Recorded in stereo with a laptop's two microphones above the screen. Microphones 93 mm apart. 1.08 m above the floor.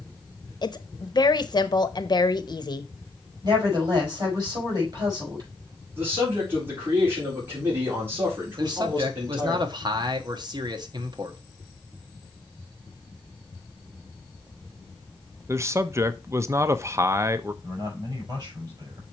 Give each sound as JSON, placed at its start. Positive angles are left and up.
{"t": 0.6, "sound": "a woman speaking", "side_deg": 50, "distance_m": 0.9}
{"t": 3.4, "sound": "a woman speaking", "side_deg": -45, "distance_m": 4.5}
{"t": 6.0, "sound": "a man speaking", "side_deg": -25, "distance_m": 3.5}
{"t": 8.6, "sound": "a man speaking", "side_deg": -50, "distance_m": 1.1}
{"t": 15.5, "sound": "a man speaking", "side_deg": -30, "distance_m": 0.7}
{"t": 17.6, "sound": "a man speaking", "side_deg": -40, "distance_m": 5.0}